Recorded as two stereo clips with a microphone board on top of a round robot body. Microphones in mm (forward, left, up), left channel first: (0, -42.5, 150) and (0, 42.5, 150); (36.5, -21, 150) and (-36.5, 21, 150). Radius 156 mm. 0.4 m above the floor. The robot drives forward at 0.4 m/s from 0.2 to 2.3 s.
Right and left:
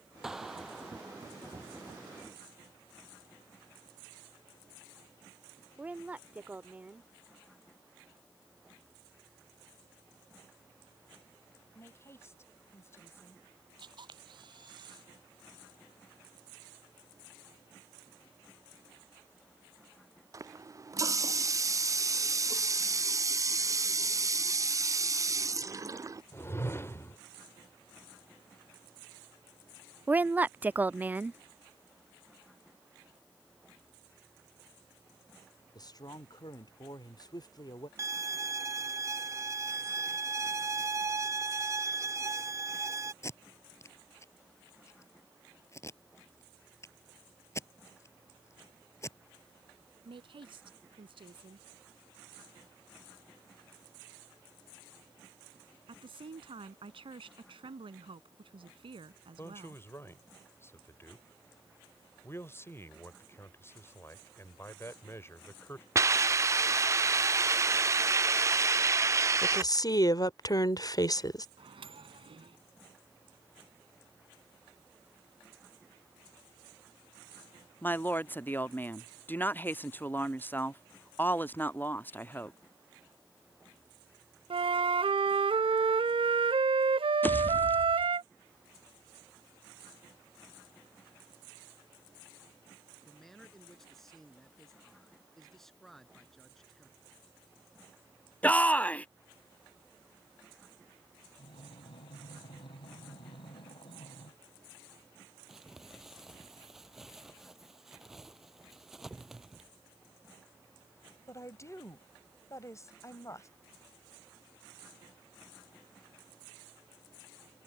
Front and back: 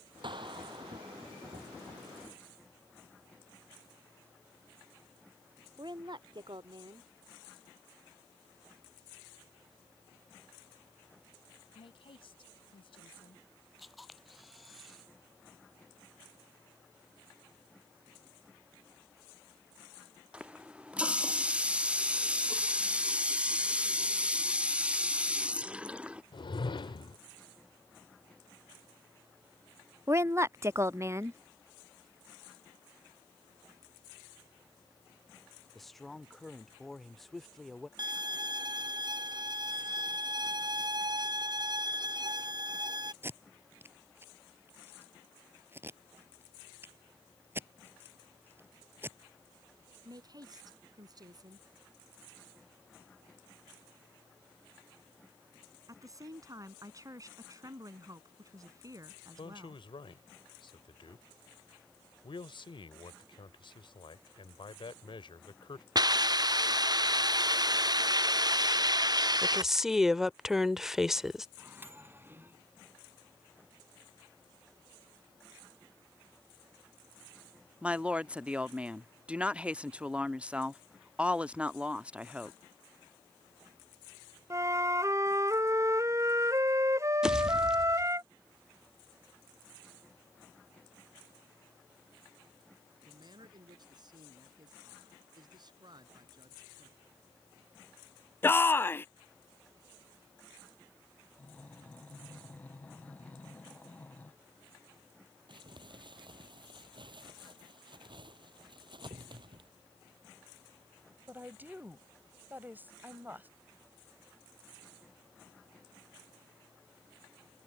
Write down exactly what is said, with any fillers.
We're in luck, Dick, old man. Make haste, Miss Jensen. We're in luck, Dick, old man. The strong current bore him swiftly away. Make haste, Prince Jason. At the same time, I cherished a trembling hope, which was a fear as well. Sancho is right, said the Duke. We'll see what the Countess is like, and by that measure, the curtain... Like a sea of upturned faces. My lord, said the old man, do not hasten to alarm yourself. All is not lost, I hope. Die! But I do. That is, I must.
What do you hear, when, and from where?
0.2 s a clap: 175° left
5.8 s a woman speaking: 160° left
11.8 s a woman speaking: 30° right
13.8 s a camera shutter: 60° left
20.3 s a running tap: 80° left
26.3 s a whoosh: 30° right
30.1 s a woman speaking: 145° left
35.8 s a man speaking: 120° right
38.0 s a violin: 135° left
43.2 s tape being pulled: 145° right
50.0 s a woman speaking: 105° left
55.9 s a woman speaking: 100° left
59.4 s a man speaking: 30° right
66.0 s a hiss: 135° left
69.4 s a woman speaking: 125° right
71.6 s a microwave: 85° left
77.8 s a woman speaking: 145° right
84.5 s a flute: 95° left
87.2 s a pop: 135° right
93.0 s a man speaking: 175° right
98.4 s a shout: 40° right
101.4 s breathing: 105° right
105.5 s crumpling: 175° left
111.3 s a woman speaking: 145° right